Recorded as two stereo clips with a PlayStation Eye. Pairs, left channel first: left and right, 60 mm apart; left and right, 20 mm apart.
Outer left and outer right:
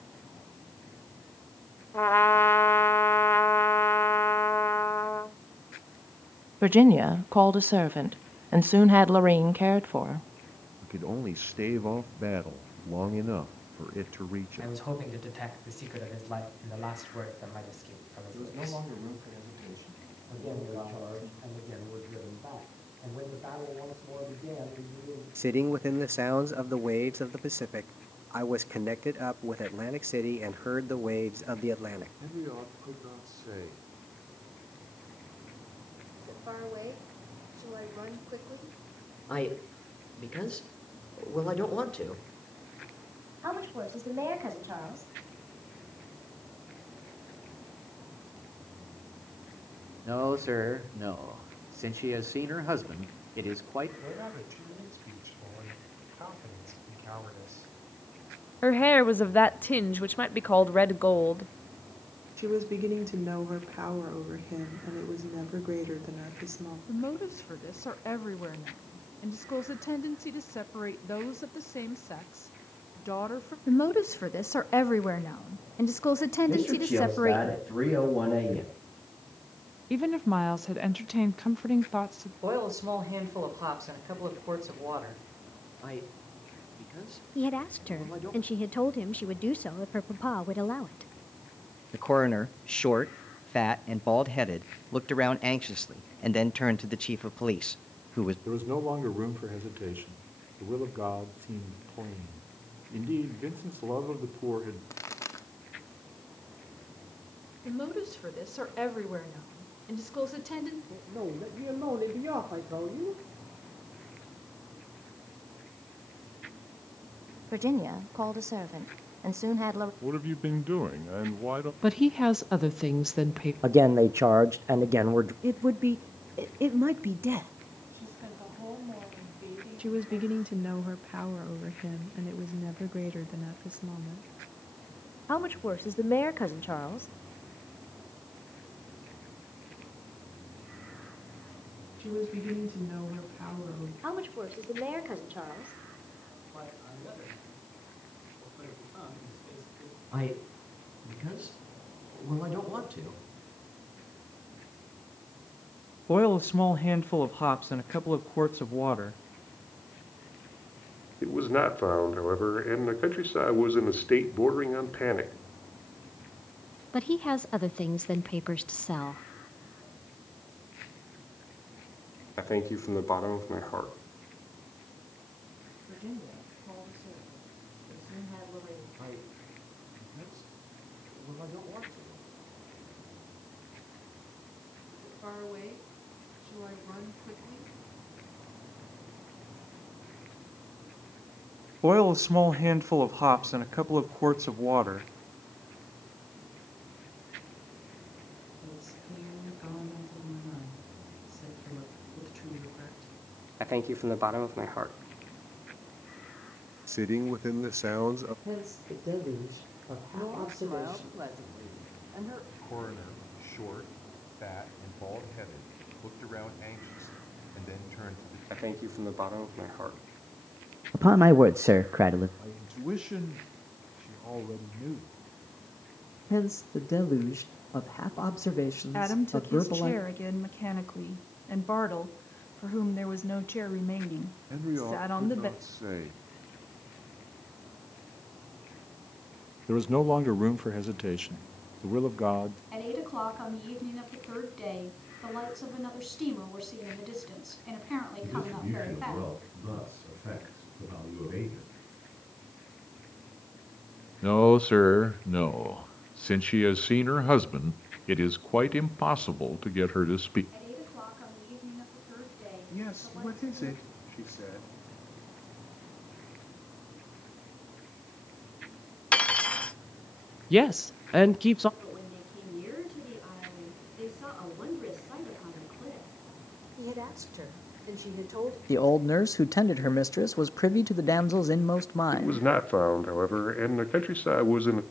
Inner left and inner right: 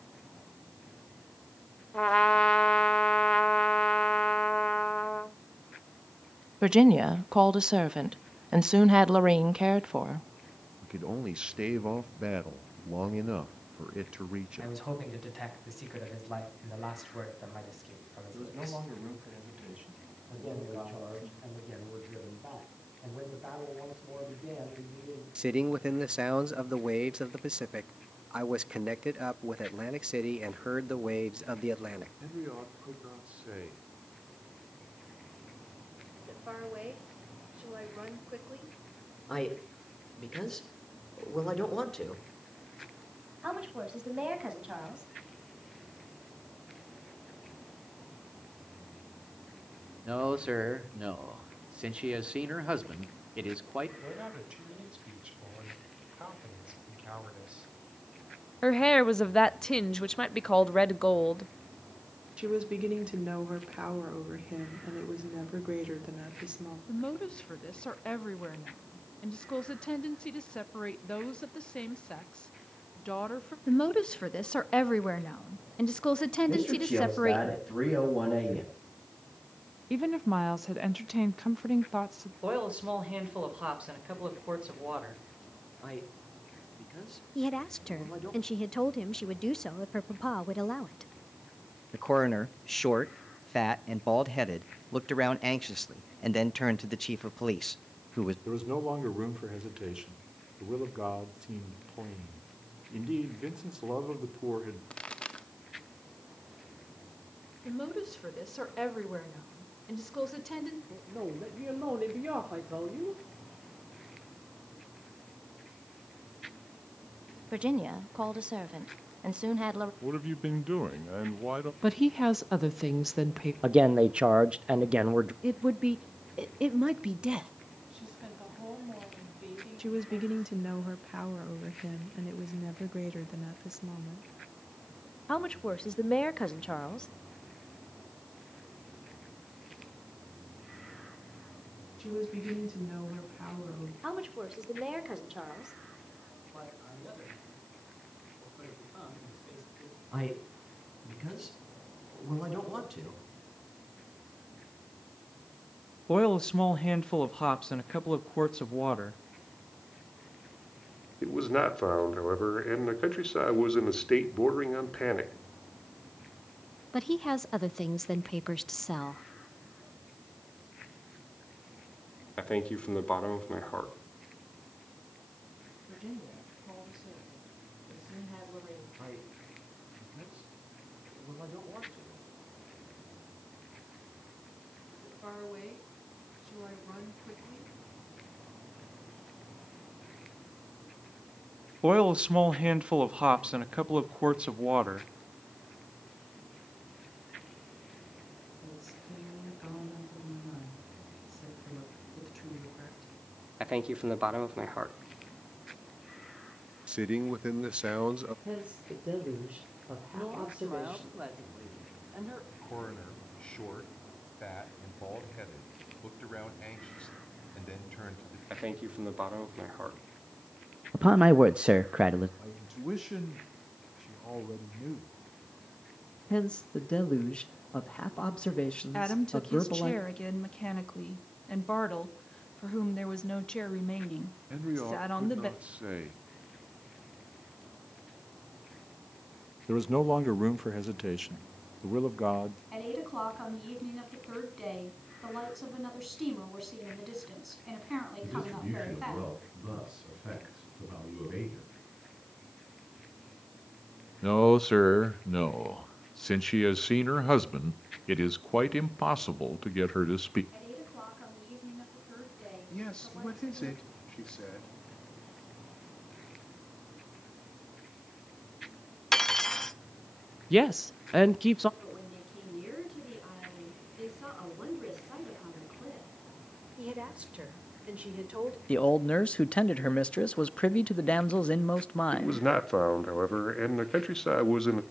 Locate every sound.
1.9 s a trumpet: 40° left (ahead or behind), 0.6 m
6.6 s a woman speaking: 30° right (ahead or behind), 0.7 m
10.8 s a man speaking: 40° right (ahead or behind), 0.7 m
14.6 s a man speaking: centre (ahead or behind), 5.5 m
18.3 s a man speaking: 80° right, 5 m
20.3 s a man speaking: 35° right (ahead or behind), 5.5 m
25.4 s a man speaking: 45° right (ahead or behind), 0.7 m
32.2 s a man speaking: 80° right, 2 m
36.1 s a woman speaking: 75° right (ahead or behind), 4.5 m
39.3 s a man speaking: 15° left (ahead or behind), 3.5 m
43.4 s a woman speaking: 50° right (ahead or behind), 6.5 m
50.0 s a man speaking: 50° right (ahead or behind), 1.6 m
54.0 s a man speaking: 50° right (ahead or behind), 6 m
58.6 s a woman speaking: 30° left (ahead or behind), 0.6 m
62.4 s a woman speaking: 50° right (ahead or behind), 3 m
66.9 s a woman speaking: 50° left (ahead or behind), 1.1 m
73.7 s a woman speaking: 50° left (ahead or behind), 0.9 m
76.5 s a man speaking: 10° left (ahead or behind), 5.5 m
79.9 s a woman speaking: 5° right (ahead or behind), 0.8 m
82.4 s a man speaking: 60° right (ahead or behind), 4.5 m
85.8 s a man speaking: 10° left (ahead or behind), 2.5 m
87.3 s a woman speaking: 25° left (ahead or behind), 0.6 m
91.9 s a man speaking: 15° left (ahead or behind), 0.7 m
98.5 s a man speaking: 35° right (ahead or behind), 2.5 m
104.9 s a pop: 55° left (ahead or behind), 1.4 m
107.7 s a woman speaking: centre (ahead or behind), 3 m
110.9 s a woman speaking: 65° right (ahead or behind), 2.5 m
117.5 s a woman speaking: 55° right (ahead or behind), 0.9 m
120.0 s a man speaking: 30° right (ahead or behind), 0.5 m
121.8 s a woman speaking: 10° right (ahead or behind), 0.7 m
123.6 s a man speaking: 50° right (ahead or behind), 0.7 m
125.4 s a woman speaking: 45° right (ahead or behind), 1.1 m
127.9 s a woman speaking: 40° right (ahead or behind), 5.5 m
129.8 s a woman speaking: 20° right (ahead or behind), 0.9 m
135.3 s a woman speaking: 40° left (ahead or behind), 0.9 m
142.0 s a woman speaking: 25° right (ahead or behind), 9 m
144.0 s a woman speaking: 25° right (ahead or behind), 3 m
146.5 s a man speaking: 10° right (ahead or behind), 7 m
150.1 s a man speaking: 20° right (ahead or behind), 7.5 m
156.1 s a man speaking: 35° left (ahead or behind), 0.8 m
161.2 s a man speaking: 30° left (ahead or behind), 2.0 m
166.9 s a woman speaking: 20° left (ahead or behind), 0.5 m
172.4 s a man speaking: 55° left (ahead or behind), 2.0 m
175.9 s a woman speaking: 25° right (ahead or behind), 7.5 m
179.0 s a man speaking: 80° right, 4.5 m
184.9 s a woman speaking: 15° right (ahead or behind), 7 m
191.8 s a man speaking: 55° right (ahead or behind), 1.0 m
198.6 s a woman speaking: centre (ahead or behind), 7 m
203.6 s a man speaking: 50° right (ahead or behind), 1.6 m
206.9 s a man speaking: 50° right (ahead or behind), 0.6 m
208.4 s a man speaking: 65° right (ahead or behind), 3 m
210.1 s a woman speaking: 50° right (ahead or behind), 2.5 m
212.5 s a man speaking: 45° left (ahead or behind), 2 m
218.5 s a man speaking: 60° right (ahead or behind), 2.0 m
220.9 s a man speaking: 50° right (ahead or behind), 0.5 m
222.4 s a man speaking: 15° right (ahead or behind), 1.4 m
226.3 s a man speaking: 55° left (ahead or behind), 1.3 m
228.9 s a woman speaking: 40° left (ahead or behind), 1.8 m
234.5 s a man speaking: 70° right (ahead or behind), 1.1 m
239.7 s a man speaking: 10° right (ahead or behind), 0.6 m
242.7 s a woman speaking: centre (ahead or behind), 7 m
248.2 s a man speaking: 45° right (ahead or behind), 9.5 m
254.2 s a man speaking: 20° left (ahead or behind), 0.8 m
260.5 s a woman speaking: 15° right (ahead or behind), 8 m
262.7 s a man speaking: 40° left (ahead or behind), 1.6 m
269.1 s cutlery clinking: 20° left (ahead or behind), 0.5 m
270.5 s a woman speaking: 5° right (ahead or behind), 0.6 m
271.8 s a woman speaking: 5° right (ahead or behind), 10 m
276.8 s a woman speaking: 60° right (ahead or behind), 3.5 m
278.7 s a man speaking: 65° left (ahead or behind), 0.7 m
282.1 s a man speaking: 25° left (ahead or behind), 1.2 m